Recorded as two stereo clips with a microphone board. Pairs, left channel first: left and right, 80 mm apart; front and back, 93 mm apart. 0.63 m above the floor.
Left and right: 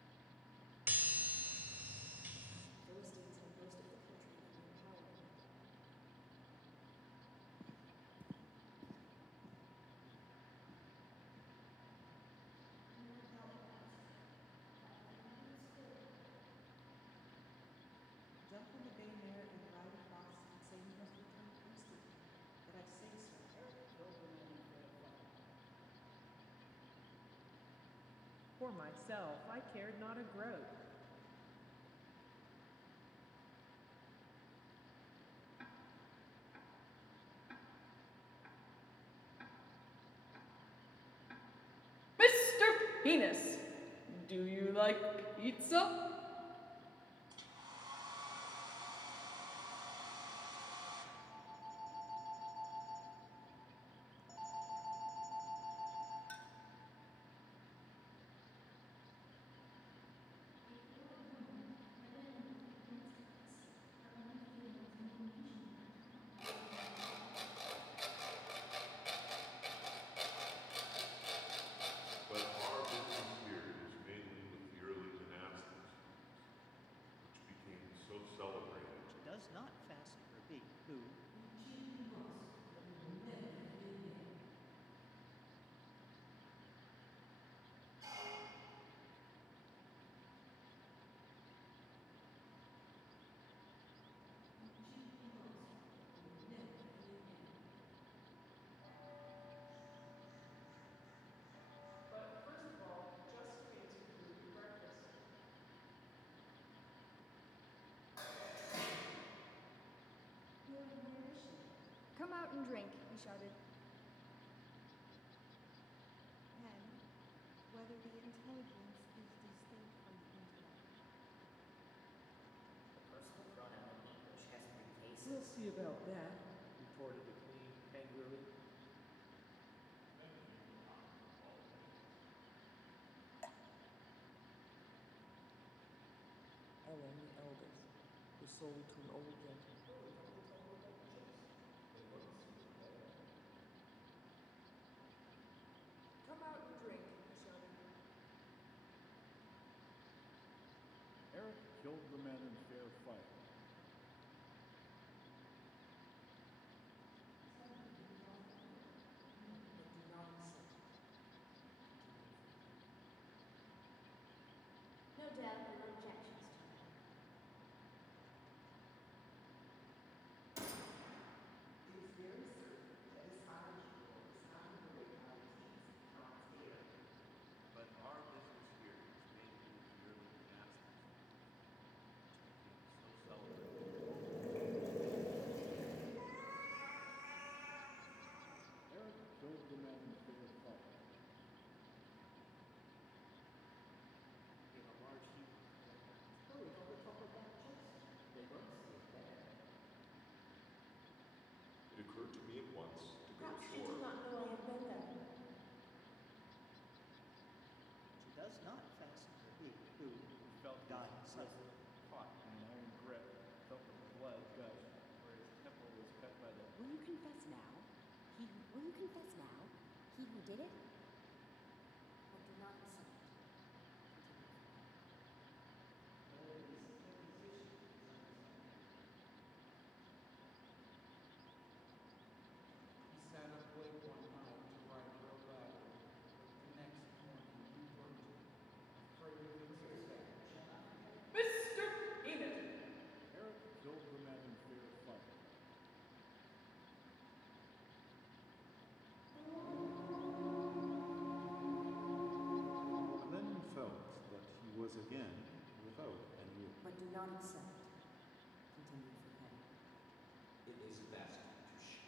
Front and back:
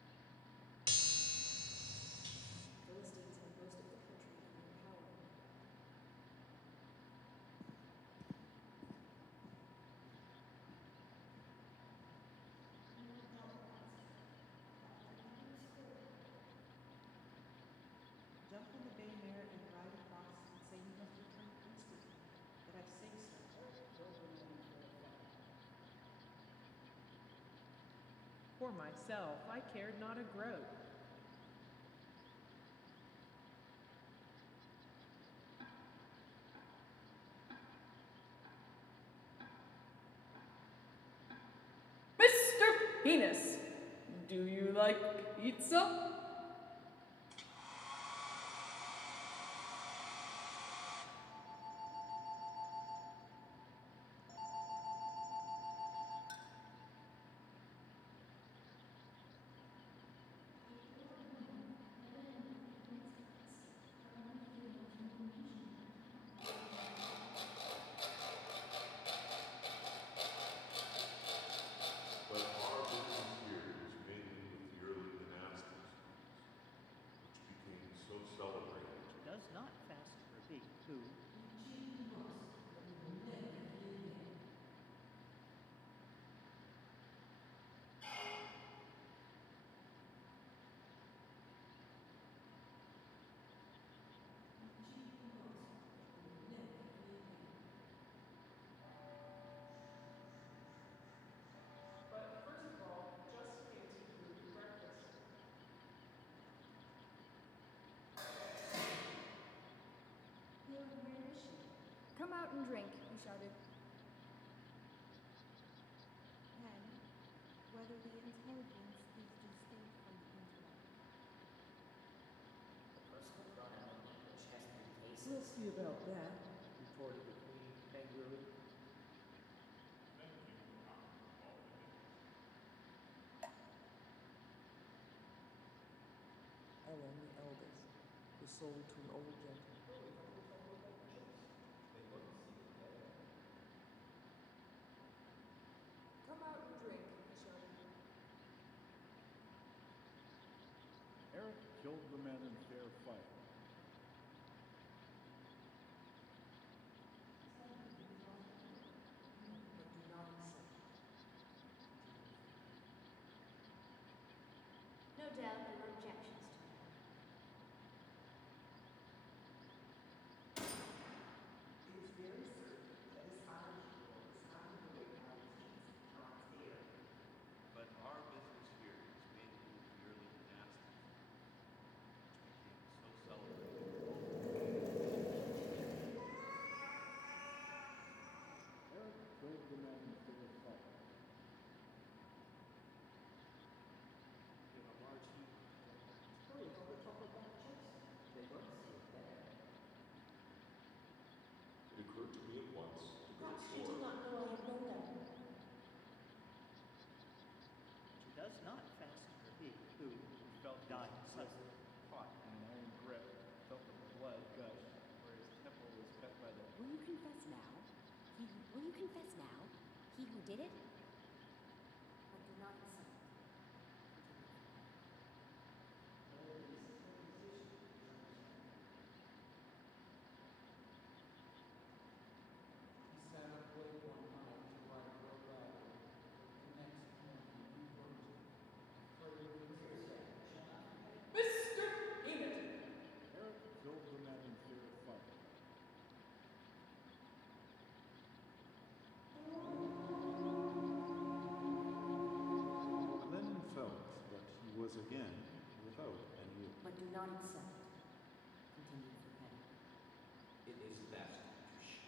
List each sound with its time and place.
0.9 s a chime: 155° right, 0.9 m
2.8 s a woman speaking: 55° right, 2 m
7.6 s footsteps: 160° left, 0.8 m; by 12.7 s 45° right, 5.5 m
12.9 s a woman speaking: 15° left, 4 m
18.4 s a woman speaking: 110° left, 1.0 m
23.5 s a man speaking: 20° right, 2.5 m
28.6 s a woman speaking: 95° right, 0.6 m
35.6 s ticking: 165° right, 1.4 m
42.2 s a shout: 40° left, 0.7 m
47.3 s a hair dryer: 95° right, 1.3 m
51.1 s a phone ringing: 5° right, 1.5 m
56.3 s a clink: 155° left, 0.6 m
60.7 s a woman speaking: 5° left, 4 m
66.4 s an alarm clock: straight ahead, 1.6 m
72.3 s a man speaking: 25° right, 2.5 m
79.1 s a man speaking: 160° left, 0.5 m
81.3 s a man speaking: 45° left, 6.5 m
88.0 s a squeak: 70° right, 0.6 m
94.6 s a man speaking: 15° left, 6 m
98.8 s a bell: 50° left, 3 m
102.1 s a woman speaking: 60° left, 3.5 m
108.2 s dishes clattering: 125° left, 3 m
110.7 s a woman speaking: 90° right, 6.5 m
112.2 s a woman speaking: 35° left, 0.5 m
116.6 s a woman speaking: 160° right, 0.6 m
123.0 s a man speaking: 145° left, 2.5 m
125.2 s a man speaking: 165° left, 0.8 m
130.1 s a man speaking: 80° right, 4 m
133.4 s dripping: 120° left, 0.5 m
136.8 s a woman speaking: 50° left, 0.6 m
139.9 s a man speaking: 105° right, 3 m
146.2 s a woman speaking: 140° left, 1.7 m
151.3 s a man speaking: 125° left, 0.6 m
157.5 s a woman speaking: 90° left, 6 m
159.7 s a woman speaking: 75° left, 2.5 m
165.2 s a woman speaking: 95° left, 2.5 m
170.6 s a gunshot: 80° right, 1.3 m
171.9 s a woman speaking: 60° left, 6 m
177.7 s a man speaking: 75° right, 1.4 m
183.2 s boiling: 45° left, 2.5 m
186.2 s a cat meowing: 140° right, 1.5 m
188.9 s a man speaking: 35° left, 1.0 m
194.7 s a man speaking: 30° left, 1.2 m
196.5 s a man speaking: 50° left, 1.4 m
201.9 s a man speaking: 175° left, 1.7 m
203.4 s a woman speaking: 150° left, 2.5 m
208.2 s a man speaking: 70° right, 0.9 m
210.4 s a man speaking: 130° right, 1.0 m
216.8 s a woman speaking: 35° left, 0.7 m
218.7 s a woman speaking: 95° right, 0.7 m
222.3 s a woman speaking: 115° left, 1.6 m
226.3 s a man speaking: 30° right, 3 m
233.1 s a woman speaking: 5° right, 3 m
239.7 s a man speaking: 45° left, 5 m
241.3 s a shout: 20° left, 2.5 m
243.3 s a man speaking: 155° right, 1.0 m
249.3 s singing: 95° left, 4.5 m
253.2 s a man speaking: 45° right, 0.8 m
256.8 s a woman speaking: 115° right, 1.6 m
260.7 s a man speaking: 110° left, 2.5 m